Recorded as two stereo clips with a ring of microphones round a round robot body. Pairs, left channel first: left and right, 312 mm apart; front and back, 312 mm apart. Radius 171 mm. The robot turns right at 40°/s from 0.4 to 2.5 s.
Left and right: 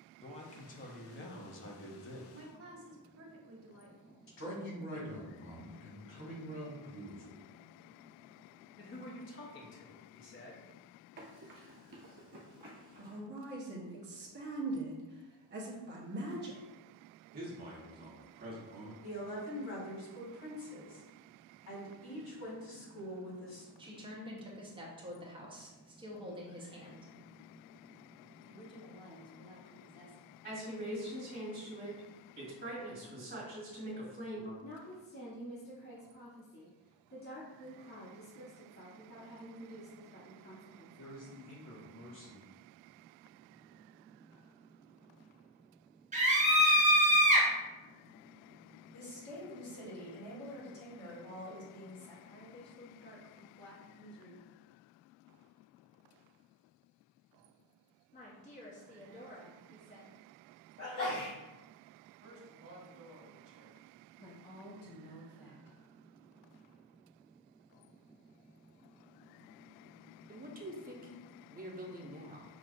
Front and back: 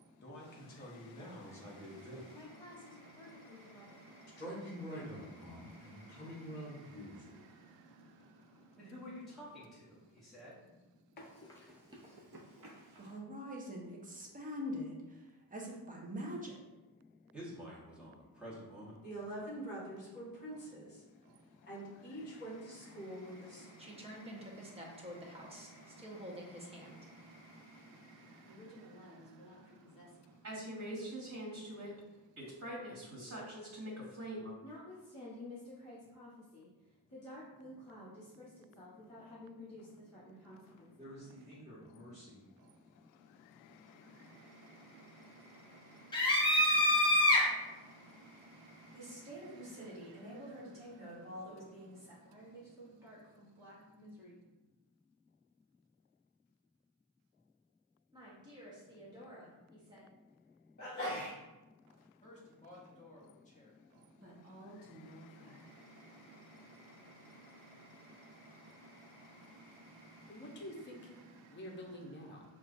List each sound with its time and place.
0.2 s a man speaking: 30° left, 0.7 m; by 2.2 s 105° left, 0.7 m
2.3 s a woman speaking: 80° right, 1.2 m; by 4.2 s 70° right, 1.2 m
4.3 s a man speaking: 60° left, 1.9 m
8.8 s a man speaking: 90° left, 0.7 m
11.2 s running footsteps: 45° right, 0.8 m; by 13.2 s 155° right, 1.4 m
13.0 s a woman speaking: 125° right, 0.8 m
17.3 s a man speaking: 95° right, 1.3 m
19.0 s a woman speaking: 60° left, 2.0 m
23.8 s a woman speaking: 140° right, 0.7 m
28.4 s a woman speaking: 40° left, 1.0 m
30.4 s a woman speaking: 150° right, 1.8 m
34.6 s a woman speaking: 50° left, 1.8 m
41.0 s a man speaking: 105° left, 1.5 m
46.1 s a scream: 55° right, 1.2 m
48.9 s a woman speaking: 120° left, 1.9 m
52.2 s a woman speaking: 105° left, 1.2 m
58.1 s a woman speaking: 120° left, 0.7 m
60.8 s a sneeze: 60° left, 1.8 m
62.2 s a man speaking: 60° right, 1.2 m
64.2 s a woman speaking: 140° left, 0.8 m
70.3 s a man speaking: 40° right, 0.7 m